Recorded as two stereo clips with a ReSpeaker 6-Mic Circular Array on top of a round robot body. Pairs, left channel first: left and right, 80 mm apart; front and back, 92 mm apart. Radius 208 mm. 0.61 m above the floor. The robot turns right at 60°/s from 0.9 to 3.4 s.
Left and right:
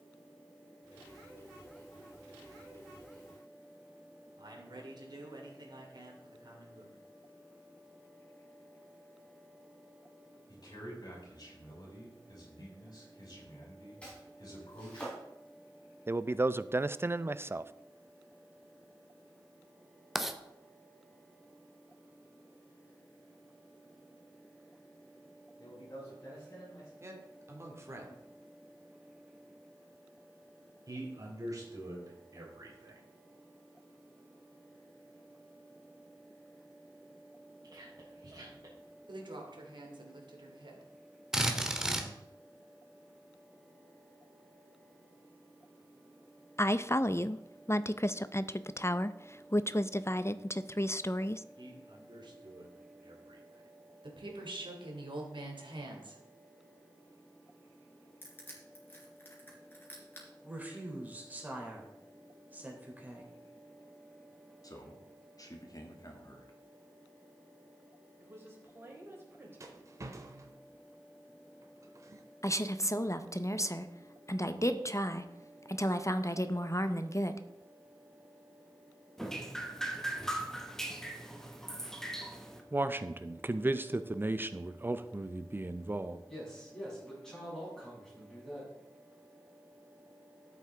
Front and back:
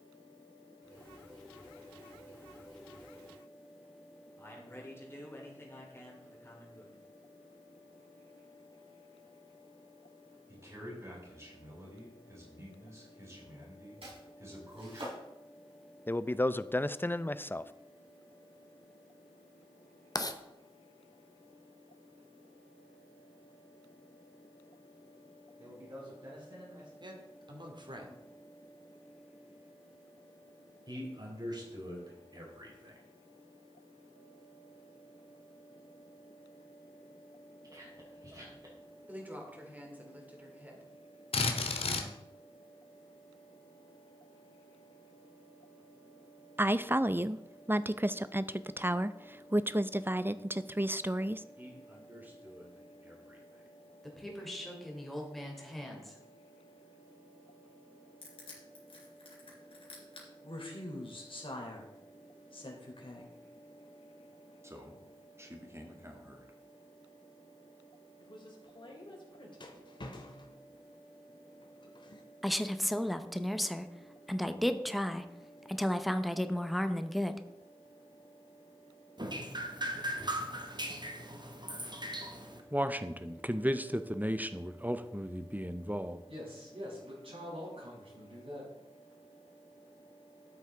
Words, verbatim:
I'm ready to do anything I can for the common good. He carried back his humility, his meekness, his humanity, his approach. They will be those of Denniston and myself. They will be those of Denniston and myself. And among friends. He understood everything. He can't. He can't. Lily dropped her hands and lifted her head. I follow you. Monte Cristo entered the tower, which was divided into three stories. He understood everything. The paper shook in the old man's hands. Refuse, sire, said Fouquet. So, she became a cowherd. It was as plain as printed. I should have so loved to nurse her, and I did try, until I found I did more harm than good. Washington, convinced that the nation would ultimately be involved. Yes, yes, but child all Congressmen do that.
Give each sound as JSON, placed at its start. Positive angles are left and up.
{"t": 4.4, "sound": "a man speaking", "azimuth_deg": -65, "distance_m": 3.5}
{"t": 10.5, "sound": "a man speaking", "azimuth_deg": 125, "distance_m": 6.0}
{"t": 14.0, "sound": "chopping", "azimuth_deg": 165, "distance_m": 5.0}
{"t": 16.1, "sound": "a man speaking", "azimuth_deg": -50, "distance_m": 0.7}
{"t": 20.1, "sound": "writing", "azimuth_deg": -5, "distance_m": 1.2}
{"t": 25.6, "sound": "a man speaking", "azimuth_deg": 145, "distance_m": 6.0}
{"t": 27.0, "sound": "a man speaking", "azimuth_deg": -145, "distance_m": 2.5}
{"t": 30.9, "sound": "a man speaking", "azimuth_deg": -135, "distance_m": 3.5}
{"t": 37.6, "sound": "whispering", "azimuth_deg": -130, "distance_m": 3.5}
{"t": 39.1, "sound": "a woman speaking", "azimuth_deg": -105, "distance_m": 2.5}
{"t": 41.3, "sound": "a drill", "azimuth_deg": -5, "distance_m": 1.1}
{"t": 46.6, "sound": "a woman speaking", "azimuth_deg": 125, "distance_m": 0.6}
{"t": 51.6, "sound": "a man speaking", "azimuth_deg": -110, "distance_m": 3.0}
{"t": 54.0, "sound": "a woman speaking", "azimuth_deg": -85, "distance_m": 3.0}
{"t": 58.2, "sound": "crushing", "azimuth_deg": 25, "distance_m": 3.0}
{"t": 60.4, "sound": "a woman speaking", "azimuth_deg": -20, "distance_m": 3.5}
{"t": 64.6, "sound": "a man speaking", "azimuth_deg": 125, "distance_m": 2.5}
{"t": 68.2, "sound": "a woman speaking", "azimuth_deg": -30, "distance_m": 4.0}
{"t": 69.6, "sound": "a rattle", "azimuth_deg": -40, "distance_m": 0.8}
{"t": 72.4, "sound": "a woman speaking", "azimuth_deg": 90, "distance_m": 1.0}
{"t": 79.2, "sound": "dripping", "azimuth_deg": 175, "distance_m": 1.7}
{"t": 82.7, "sound": "a man speaking", "azimuth_deg": -125, "distance_m": 0.8}
{"t": 86.3, "sound": "a man speaking", "azimuth_deg": 170, "distance_m": 6.5}